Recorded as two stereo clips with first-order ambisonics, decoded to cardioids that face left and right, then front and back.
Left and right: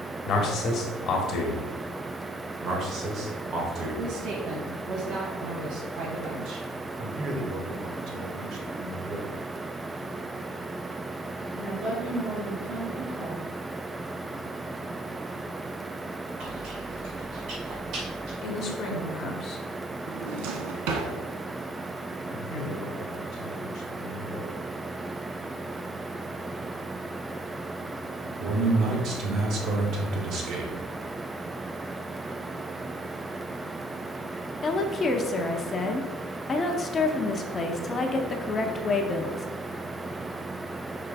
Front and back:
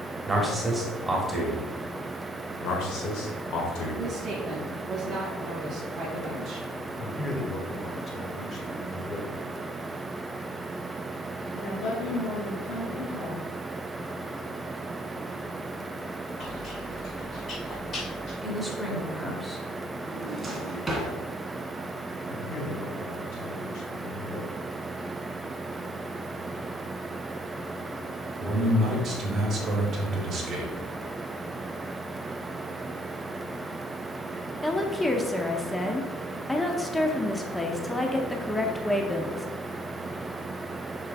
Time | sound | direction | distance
0.3 | a man speaking | 110° left | 1.4 m
2.6 | a man speaking | 30° right | 1.8 m
4.0 | a woman speaking | 120° right | 2.5 m
7.0 | a man speaking | 65° right | 1.7 m
11.5 | a woman speaking | 30° right | 1.8 m
16.4 | chewing | 55° right | 2.5 m
18.4 | a woman speaking | 85° left | 1.5 m
20.1 | a drawer | 100° right | 1.2 m
22.3 | a man speaking | 30° left | 3.5 m
28.4 | a man speaking | 130° right | 1.7 m
34.6 | a woman speaking | 85° left | 0.6 m